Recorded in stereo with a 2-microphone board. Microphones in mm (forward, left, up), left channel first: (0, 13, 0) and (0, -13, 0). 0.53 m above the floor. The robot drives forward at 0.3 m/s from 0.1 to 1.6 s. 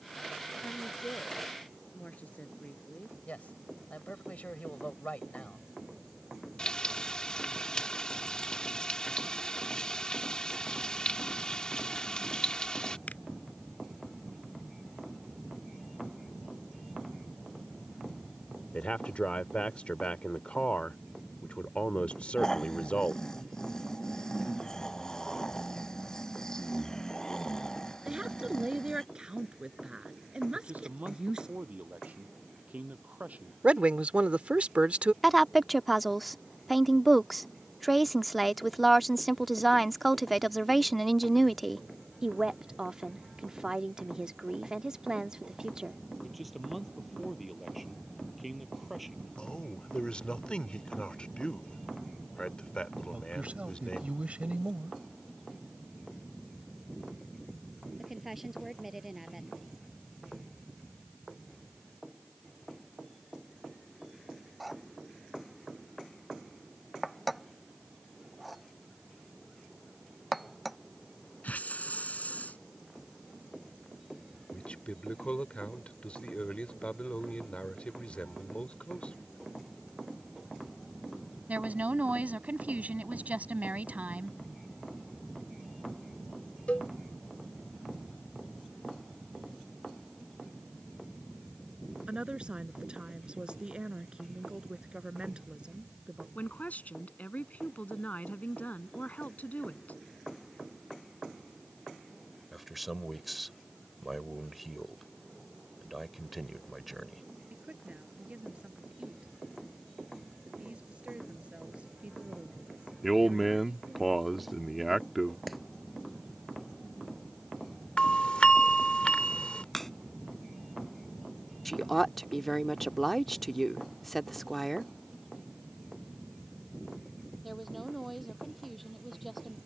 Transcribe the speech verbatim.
And he did, Marcia said briefly. Yes, I'm perfectly sure he will vote right now. They'd have to drive Baxter back in the car, which would almost certainly result. They have to lay their account with that, and must Just get a month used before the election came the crushing. Redwing was one of the first birds to set up picture puzzles, painting books, tracing slates with large and simple designs cultivate observation and ingenuity. He wept often, confiding to me his grief and his plans for the future. But just a month before the election came the crushing. Oh, there is nothing he cannot do, cried the fat little Help man yourself whose name. If you wish any more. The confessions were admitted in evidence. Which biblical account does the earliest Babylonian narrative resemble most closely? There was no noise or confusion, it was just a merry time. Another sign of the times was the anarchy mingled with governmentalism. The book. When questioned, every pupil denied having done or helped to do it. After some weeks, my wound healed, and I continued my journey. Be quick now and give them something to eat. The bees bestirred themselves, feed the little ones. The old man paused in the act of She ought to be very much obliged to you, said the squire. There was no noise or confusion, it was just a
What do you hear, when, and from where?
0.6 s a woman speaking: 75° left (ahead or behind)
3.3 s a man speaking: 70° left (ahead or behind)
6.6 s frying: 35° left (ahead or behind)
13.1 s a finger snap: 80° left
18.7 s a man speaking: 55° left (ahead or behind)
22.4 s snoring: 30° left (ahead or behind)
28.1 s a woman speaking: 35° right (ahead or behind)
30.5 s a man speaking: 75° right (ahead or behind)
33.6 s a man speaking: 55° right (ahead or behind)
35.2 s a woman speaking: centre (ahead or behind)
42.2 s a woman speaking: 30° right (ahead or behind)
46.2 s a man speaking: centre (ahead or behind)
49.4 s a man speaking: 40° left (ahead or behind)
53.1 s a man speaking: 50° right (ahead or behind)
58.0 s a woman speaking: 5° right (ahead or behind)
64.6 s cutlery clinking: 5° left (ahead or behind)
71.4 s a hiss: 80° left
74.5 s a man speaking: 50° left (ahead or behind)
81.5 s a woman speaking: 75° right (ahead or behind)
86.7 s a cowbell: 65° left (ahead or behind)
92.1 s a woman speaking: 45° right (ahead or behind)
96.3 s a woman speaking: 80° left
102.5 s a man speaking: centre (ahead or behind)
107.5 s a woman speaking: 55° right (ahead or behind)
113.0 s a man speaking: 5° right (ahead or behind)
115.5 s a clap: 5° left (ahead or behind)
118.0 s a doorbell: 45° left (ahead or behind)
119.7 s a crack: 15° left (ahead or behind)
121.7 s a woman speaking: 5° left (ahead or behind)
127.4 s a woman speaking: 5° left (ahead or behind)